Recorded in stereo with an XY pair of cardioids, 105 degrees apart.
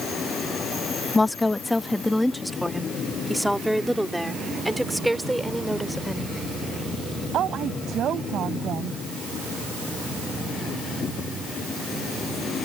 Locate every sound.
1.1 s a woman speaking: 20° left; by 6.5 s 10° right
7.3 s a woman speaking: 65° right